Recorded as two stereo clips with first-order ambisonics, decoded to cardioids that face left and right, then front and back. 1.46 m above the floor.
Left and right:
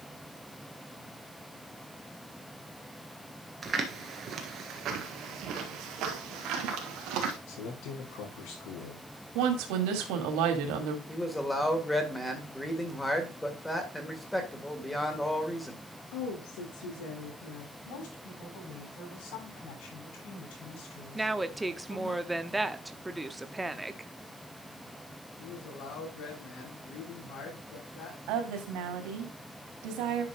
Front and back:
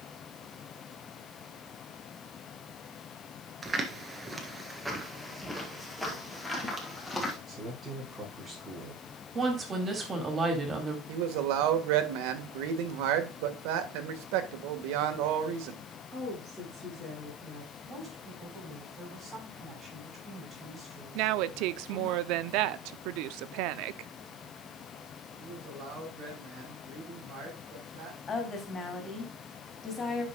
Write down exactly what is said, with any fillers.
Selecting the proper school. Once, when this one alighted on the... He was a loud red man, breathing hard, but fat and respectable beyond all reason. Oh, said Suzanne with most people believe there was some connection between the two schools. Now it takes more than that to produce a panic. He was a loud red man, breathing hard, but fat. Of this malady, desire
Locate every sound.
3.6 s footsteps: 130° right, 1.5 m; by 7.4 s 70° right, 2.5 m
7.5 s a man speaking: 100° left, 6 m
9.3 s a woman speaking: 110° right, 2.5 m
11.1 s a man speaking: 175° left, 1.8 m
16.1 s a woman speaking: 90° left, 7 m
17.9 s a woman speaking: 95° left, 7.5 m
21.1 s a woman speaking: 175° right, 0.7 m
25.4 s a man speaking: 130° left, 5.5 m
28.3 s a woman speaking: 65° right, 3.5 m